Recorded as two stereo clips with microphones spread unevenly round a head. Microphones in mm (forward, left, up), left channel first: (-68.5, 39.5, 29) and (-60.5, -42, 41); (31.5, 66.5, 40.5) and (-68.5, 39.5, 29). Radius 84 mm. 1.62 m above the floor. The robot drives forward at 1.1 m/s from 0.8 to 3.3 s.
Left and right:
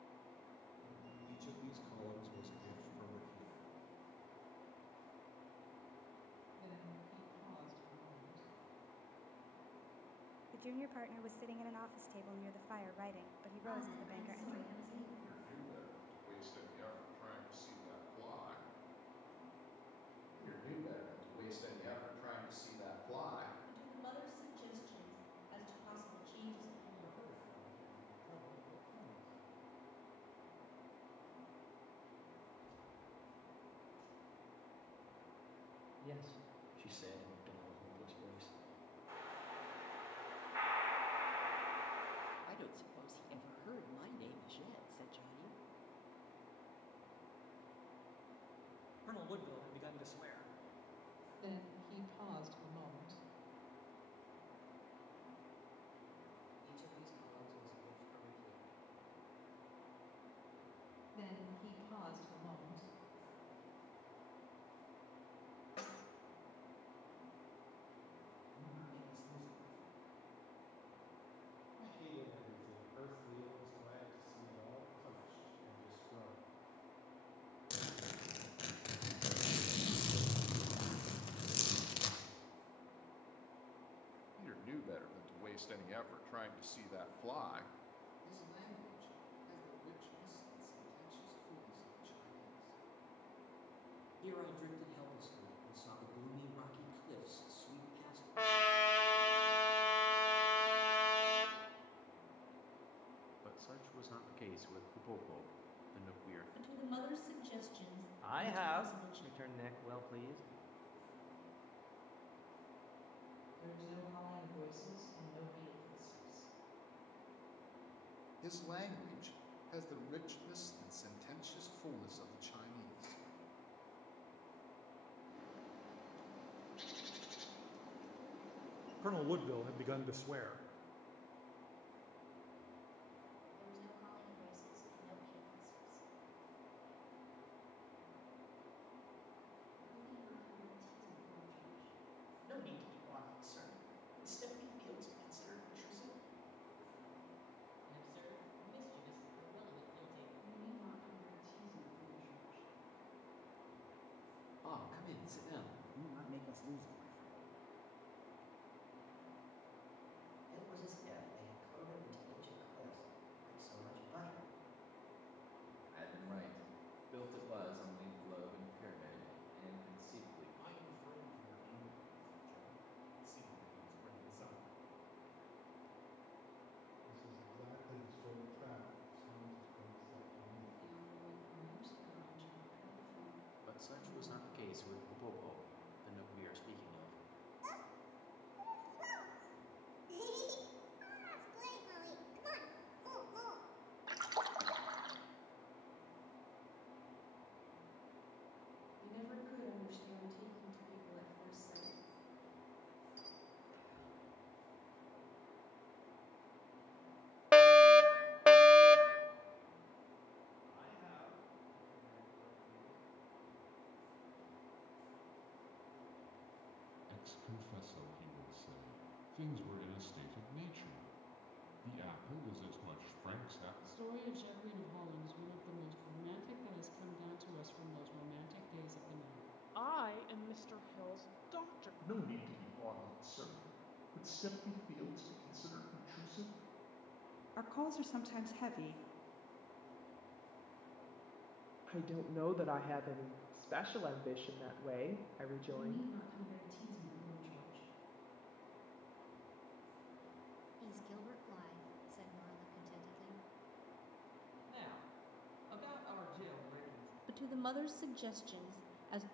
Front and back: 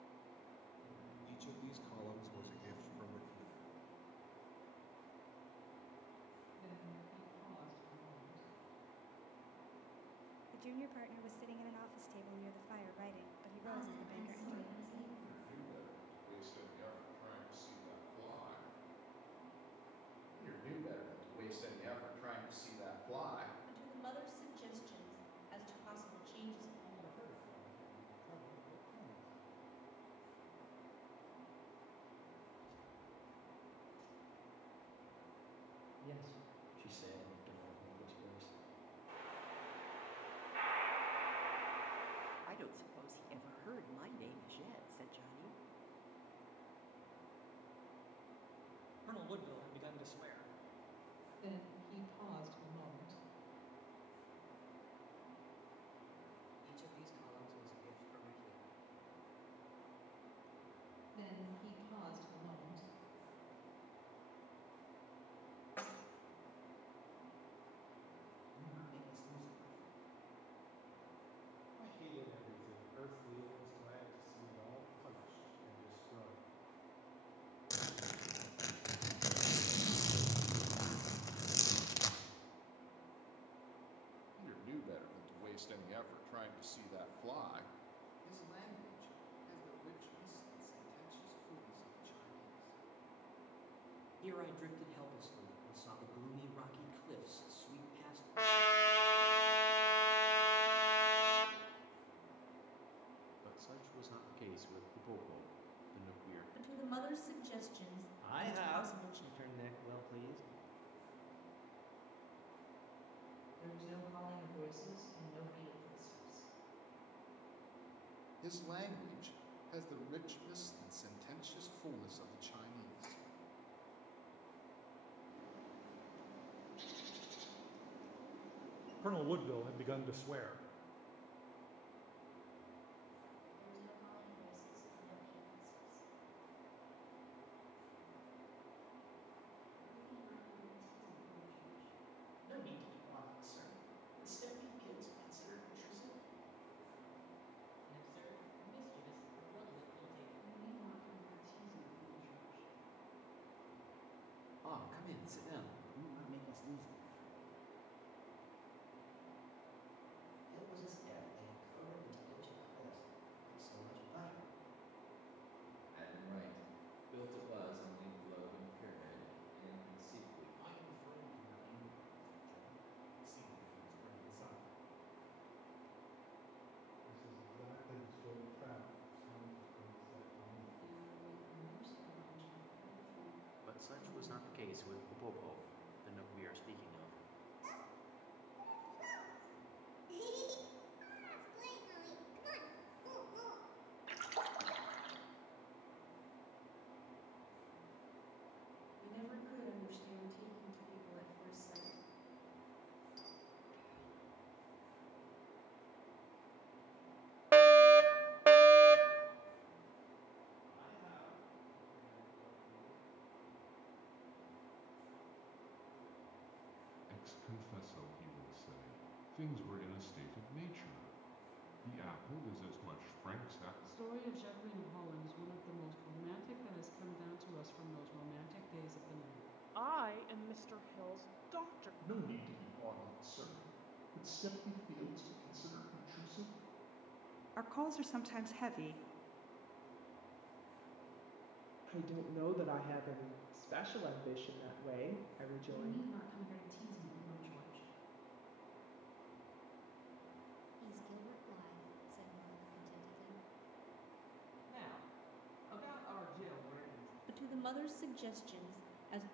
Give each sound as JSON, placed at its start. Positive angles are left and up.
{"t": 1.2, "sound": "a man speaking", "azimuth_deg": 35, "distance_m": 1.7}
{"t": 6.6, "sound": "a woman speaking", "azimuth_deg": -110, "distance_m": 3.0}
{"t": 10.5, "sound": "a woman speaking", "azimuth_deg": -145, "distance_m": 0.5}
{"t": 13.7, "sound": "a woman speaking", "azimuth_deg": 160, "distance_m": 7.0}
{"t": 15.2, "sound": "a man speaking", "azimuth_deg": 175, "distance_m": 6.5}
{"t": 20.4, "sound": "a man speaking", "azimuth_deg": 120, "distance_m": 7.0}
{"t": 23.7, "sound": "a woman speaking", "azimuth_deg": 105, "distance_m": 6.0}
{"t": 26.8, "sound": "a man speaking", "azimuth_deg": 70, "distance_m": 2.5}
{"t": 32.6, "sound": "keys jangling", "azimuth_deg": 100, "distance_m": 6.5}
{"t": 36.0, "sound": "a man speaking", "azimuth_deg": -160, "distance_m": 2.5}
{"t": 39.1, "sound": "an explosion", "azimuth_deg": -130, "distance_m": 3.0}
{"t": 42.5, "sound": "a woman speaking", "azimuth_deg": 125, "distance_m": 0.9}
{"t": 49.1, "sound": "a man speaking", "azimuth_deg": 145, "distance_m": 1.8}
{"t": 51.4, "sound": "a woman speaking", "azimuth_deg": -115, "distance_m": 1.2}
{"t": 56.6, "sound": "a man speaking", "azimuth_deg": 110, "distance_m": 4.5}
{"t": 61.1, "sound": "a woman speaking", "azimuth_deg": 160, "distance_m": 2.5}
{"t": 65.8, "sound": "keys jangling", "azimuth_deg": 80, "distance_m": 1.3}
{"t": 68.5, "sound": "a man speaking", "azimuth_deg": 115, "distance_m": 7.0}
{"t": 71.8, "sound": "a man speaking", "azimuth_deg": 125, "distance_m": 1.7}
{"t": 77.7, "sound": "a zipper", "azimuth_deg": 75, "distance_m": 0.9}
{"t": 84.4, "sound": "a man speaking", "azimuth_deg": 175, "distance_m": 0.8}
{"t": 88.2, "sound": "a man speaking", "azimuth_deg": 85, "distance_m": 3.0}
{"t": 94.2, "sound": "a man speaking", "azimuth_deg": 115, "distance_m": 1.9}
{"t": 98.4, "sound": "a trumpet", "azimuth_deg": 30, "distance_m": 0.6}
{"t": 103.4, "sound": "a man speaking", "azimuth_deg": 170, "distance_m": 0.7}
{"t": 106.5, "sound": "a woman speaking", "azimuth_deg": 75, "distance_m": 1.9}
{"t": 108.2, "sound": "a man speaking", "azimuth_deg": -155, "distance_m": 0.8}
{"t": 113.6, "sound": "a woman speaking", "azimuth_deg": 115, "distance_m": 3.5}
{"t": 118.4, "sound": "a man speaking", "azimuth_deg": 145, "distance_m": 1.3}
{"t": 123.0, "sound": "tapping", "azimuth_deg": 75, "distance_m": 4.5}
{"t": 125.3, "sound": "a bird", "azimuth_deg": -160, "distance_m": 1.5}
{"t": 129.0, "sound": "a man speaking", "azimuth_deg": -90, "distance_m": 0.5}
{"t": 133.6, "sound": "a woman speaking", "azimuth_deg": -165, "distance_m": 5.5}
{"t": 139.8, "sound": "a woman speaking", "azimuth_deg": -135, "distance_m": 4.0}
{"t": 142.4, "sound": "a man speaking", "azimuth_deg": -165, "distance_m": 6.0}
{"t": 147.9, "sound": "a man speaking", "azimuth_deg": -105, "distance_m": 2.0}
{"t": 150.4, "sound": "a woman speaking", "azimuth_deg": 180, "distance_m": 7.0}
{"t": 154.6, "sound": "a man speaking", "azimuth_deg": 135, "distance_m": 2.5}
{"t": 155.9, "sound": "a man speaking", "azimuth_deg": -145, "distance_m": 0.7}
{"t": 160.5, "sound": "a man speaking", "azimuth_deg": -155, "distance_m": 7.0}
{"t": 165.9, "sound": "a man speaking", "azimuth_deg": -140, "distance_m": 1.2}
{"t": 170.6, "sound": "a man speaking", "azimuth_deg": 150, "distance_m": 5.5}
{"t": 177.1, "sound": "a man speaking", "azimuth_deg": -100, "distance_m": 5.0}
{"t": 180.8, "sound": "a woman speaking", "azimuth_deg": -175, "distance_m": 6.0}
{"t": 183.7, "sound": "a man speaking", "azimuth_deg": 120, "distance_m": 1.4}
{"t": 187.6, "sound": "a child speaking", "azimuth_deg": -135, "distance_m": 1.5}
{"t": 194.1, "sound": "a splash", "azimuth_deg": -125, "distance_m": 0.6}
{"t": 199.0, "sound": "a woman speaking", "azimuth_deg": 130, "distance_m": 4.5}
{"t": 201.8, "sound": "a dropped coin", "azimuth_deg": -65, "distance_m": 1.0}
{"t": 203.7, "sound": "whispering", "azimuth_deg": -135, "distance_m": 0.9}
{"t": 207.5, "sound": "a fire alarm", "azimuth_deg": -165, "distance_m": 0.5}
{"t": 210.7, "sound": "a man speaking", "azimuth_deg": 170, "distance_m": 3.5}
{"t": 217.1, "sound": "a man speaking", "azimuth_deg": -75, "distance_m": 0.9}
{"t": 223.8, "sound": "a woman speaking", "azimuth_deg": -80, "distance_m": 1.0}
{"t": 229.8, "sound": "a woman speaking", "azimuth_deg": 130, "distance_m": 0.5}
{"t": 232.0, "sound": "a man speaking", "azimuth_deg": 155, "distance_m": 1.3}
{"t": 237.6, "sound": "a woman speaking", "azimuth_deg": 110, "distance_m": 0.6}
{"t": 241.9, "sound": "a woman speaking", "azimuth_deg": -160, "distance_m": 0.6}
{"t": 245.7, "sound": "a woman speaking", "azimuth_deg": 85, "distance_m": 2.0}
{"t": 250.8, "sound": "a woman speaking", "azimuth_deg": 180, "distance_m": 1.5}
{"t": 254.7, "sound": "a woman speaking", "azimuth_deg": -90, "distance_m": 1.5}
{"t": 257.3, "sound": "a woman speaking", "azimuth_deg": -120, "distance_m": 0.6}